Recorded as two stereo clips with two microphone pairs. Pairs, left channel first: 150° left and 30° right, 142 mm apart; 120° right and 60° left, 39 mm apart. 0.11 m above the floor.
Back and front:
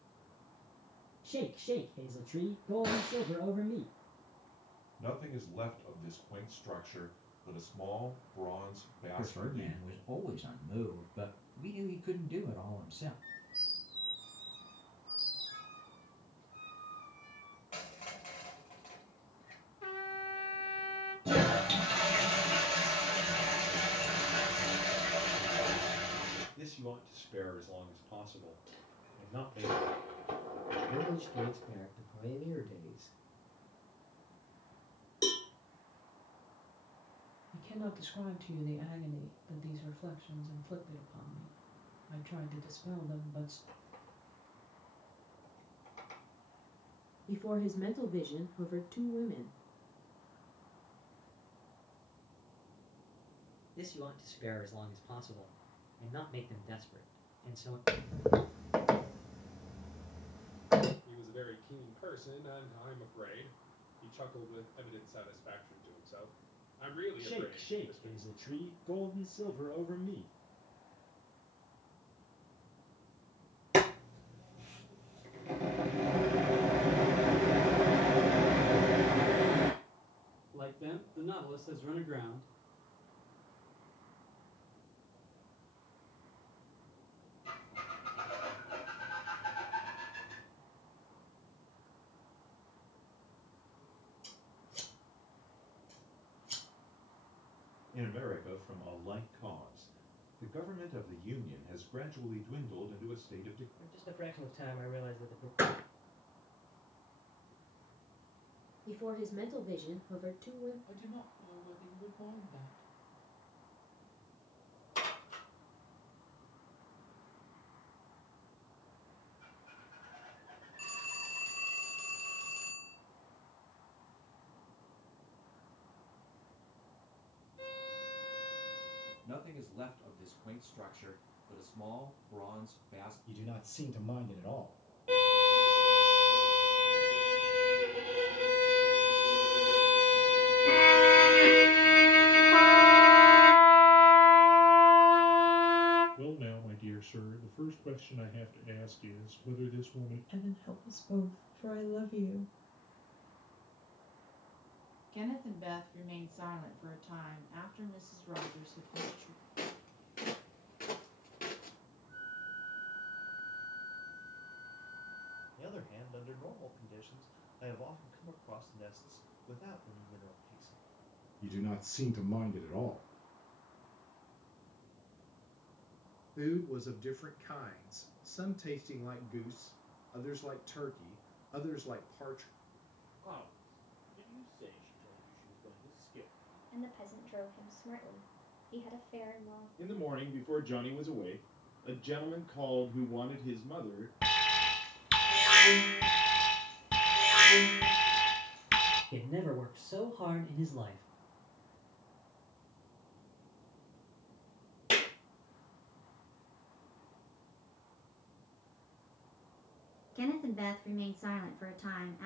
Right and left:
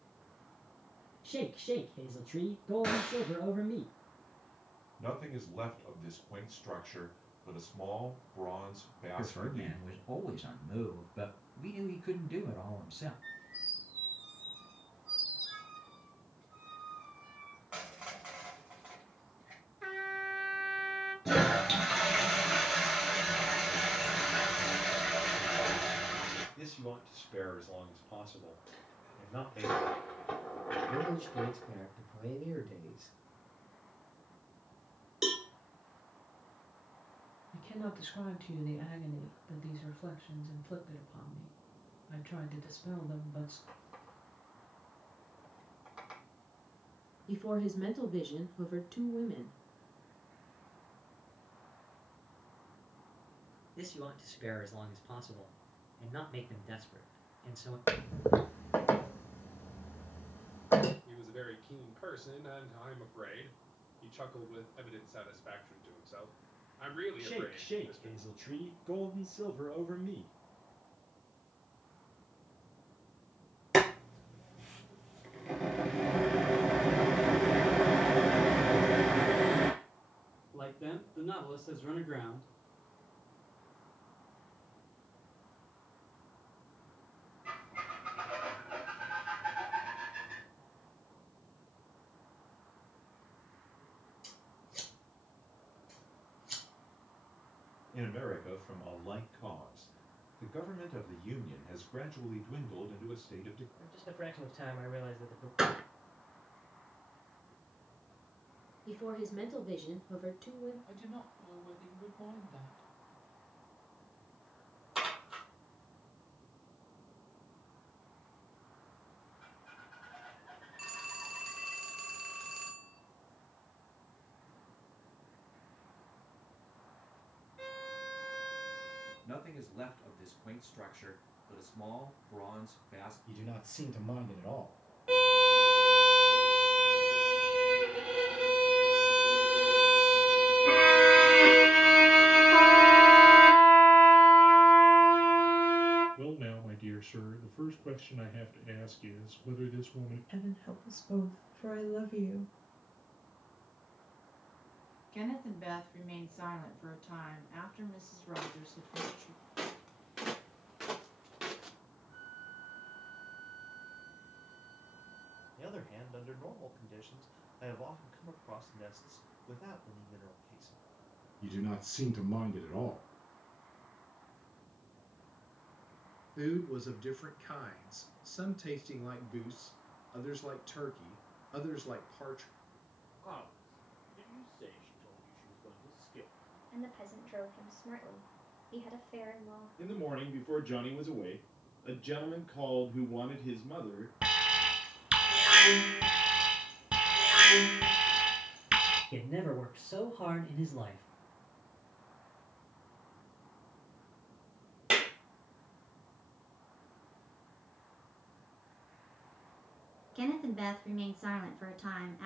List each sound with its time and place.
1.2 s a man speaking: 30° right, 2.5 m
2.8 s a gunshot: 65° right, 1.5 m
5.0 s a man speaking: 165° left, 2.5 m
9.2 s a man speaking: 35° right, 2.0 m
13.2 s a squeak: 120° left, 2.5 m
19.8 s a trumpet: 145° left, 0.6 m
21.2 s a toilet flushing: 35° right, 1.4 m
26.6 s a man speaking: 50° right, 2.5 m
28.7 s a dropped coin: 60° right, 3 m
30.8 s a man speaking: 135° left, 3 m
35.2 s a cowbell: 130° left, 1.0 m
37.5 s a woman speaking: 85° right, 2.5 m
43.7 s a running tap: 120° left, 3 m
47.3 s a woman speaking: 140° left, 1.1 m
53.8 s a man speaking: 150° left, 1.5 m
57.9 s a toilet flushing: 115° right, 0.9 m
61.1 s a man speaking: 145° left, 3 m
67.2 s a man speaking: 120° left, 1.8 m
73.7 s boiling: 30° right, 2.5 m
80.5 s a man speaking: 65° right, 3 m
87.5 s a squeak: 115° left, 2 m
94.2 s scissors: 30° right, 2 m
97.9 s a man speaking: 45° right, 3 m
103.8 s a man speaking: 160° left, 2.5 m
105.6 s a door slam: 10° left, 1.0 m
108.9 s a woman speaking: 35° right, 1.5 m
110.9 s a woman speaking: 155° left, 3 m
115.0 s dishes clattering: 140° left, 2 m
119.4 s a squeak: 45° right, 3 m
120.8 s a phone ringing: 30° right, 1.2 m
127.6 s a violin: 165° left, 1.0 m
129.2 s a man speaking: 40° right, 2 m
133.3 s a man speaking: 170° left, 2 m
135.1 s a violin: 10° right, 0.9 m
140.7 s a violin: 160° left, 2.5 m
142.5 s a trumpet: 130° right, 0.9 m
146.2 s a man speaking: 155° left, 3 m
150.3 s a woman speaking: straight behind, 1.9 m
155.1 s a woman speaking: 65° right, 2.5 m
158.3 s footsteps: 150° left, 3 m; by 161.8 s 135° left, 1.2 m
162.1 s a flute: 150° left, 3.5 m
165.6 s a man speaking: 140° left, 2.5 m
171.4 s a man speaking: 145° left, 1.4 m
176.4 s a man speaking: 160° left, 1.2 m
183.2 s a man speaking: 65° right, 3 m
186.7 s a woman speaking: 135° left, 3 m
189.8 s a man speaking: 170° left, 2 m
194.2 s an alarm: 75° left, 0.8 m
199.1 s a man speaking: 80° right, 2.5 m
204.9 s a clap: 125° left, 2 m
210.2 s a woman speaking: 110° left, 1.1 m